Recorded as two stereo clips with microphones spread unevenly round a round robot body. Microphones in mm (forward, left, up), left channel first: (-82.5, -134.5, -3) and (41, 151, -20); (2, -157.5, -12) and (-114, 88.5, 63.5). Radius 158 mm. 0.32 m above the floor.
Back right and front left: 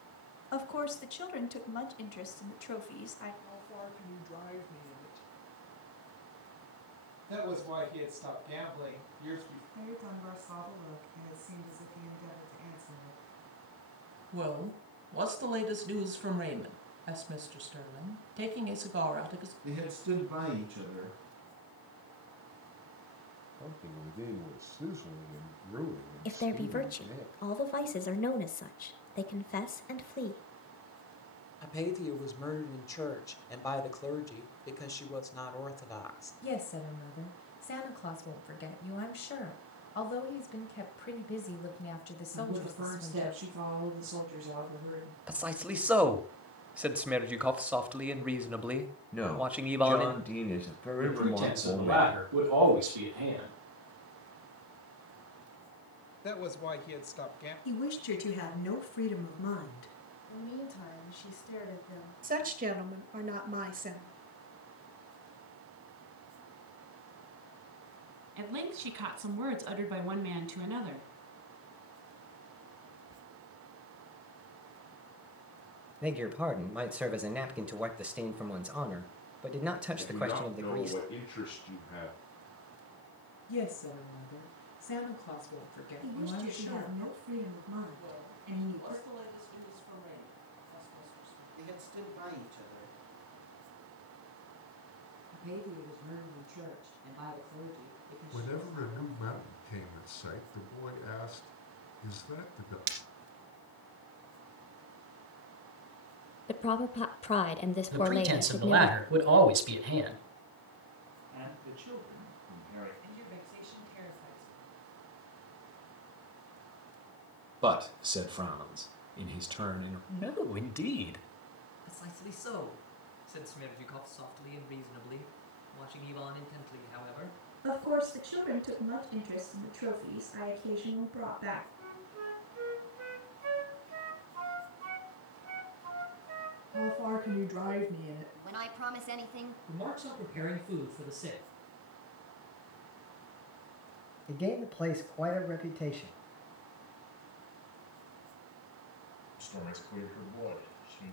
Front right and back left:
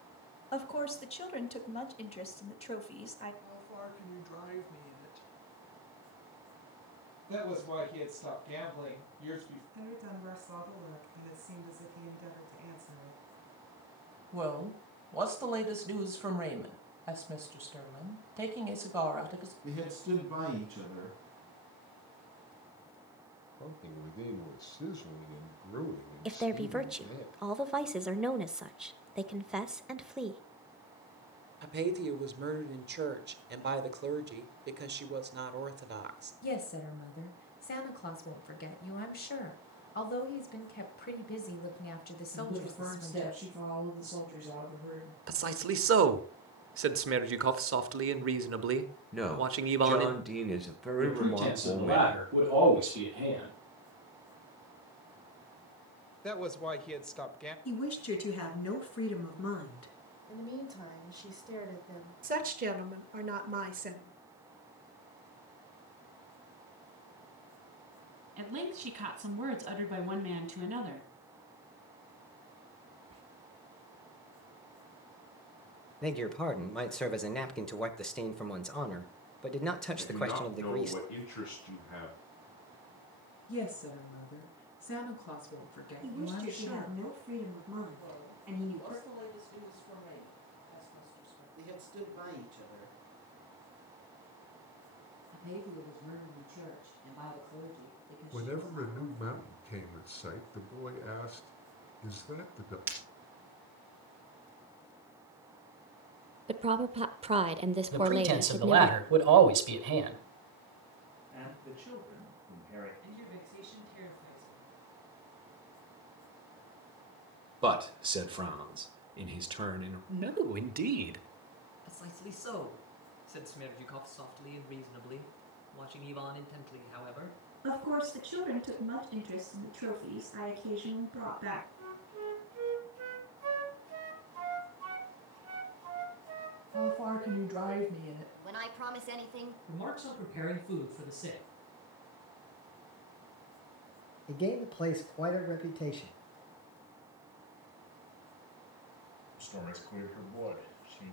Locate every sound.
0.5 s a woman speaking: 105° right, 1.9 m
3.4 s a woman speaking: 50° right, 3.5 m
7.3 s a woman speaking: 60° left, 9 m
9.7 s a woman speaking: 80° left, 3 m
14.3 s a woman speaking: 20° left, 2 m
19.6 s a man speaking: 30° left, 3.5 m
23.6 s a man speaking: 10° right, 1.5 m
26.2 s a woman speaking: 115° right, 0.9 m
31.6 s a woman speaking: 170° left, 1.3 m
36.4 s a woman speaking: 60° right, 1.6 m
42.3 s a woman speaking: 25° left, 7.5 m
45.3 s a man speaking: 145° left, 1.0 m
49.1 s a man speaking: 25° right, 1.2 m
51.0 s a man speaking: 40° left, 9.5 m
56.2 s a woman speaking: 110° right, 1.1 m
57.6 s a woman speaking: 90° right, 4 m
60.3 s a woman speaking: 135° right, 2.5 m
62.2 s a woman speaking: 55° left, 1.4 m
68.4 s a woman speaking: 40° left, 2.5 m
73.1 s whispering: 30° left, 0.9 m
76.0 s a man speaking: 10° right, 1.0 m
80.0 s a man speaking: 55° right, 3.5 m
83.5 s a woman speaking: 90° right, 4.5 m
86.0 s a woman speaking: 30° left, 9.5 m
88.0 s a woman speaking: 35° left, 7.5 m
91.6 s a man speaking: 45° left, 5.5 m
95.3 s a woman speaking: 25° left, 3 m
98.3 s a man speaking: 130° right, 2.5 m
102.9 s breaking glass: 30° left, 2 m
106.5 s a woman speaking: 165° right, 0.9 m
107.9 s a man speaking: 90° left, 1.8 m
111.3 s a man speaking: 30° left, 7.5 m
113.0 s a woman speaking: 60° left, 6 m
117.6 s a man speaking: 25° left, 1.3 m
120.1 s a man speaking: 165° left, 1.1 m
121.8 s a man speaking: 80° right, 5 m
127.6 s a woman speaking: 75° left, 4 m
131.8 s a flute: 75° left, 1.4 m
136.7 s a woman speaking: 20° left, 1.8 m
138.3 s a woman speaking: 60° left, 1.6 m
139.7 s a man speaking: straight ahead, 4 m
144.3 s a man speaking: 25° right, 1.2 m
149.4 s a man speaking: 75° right, 7.5 m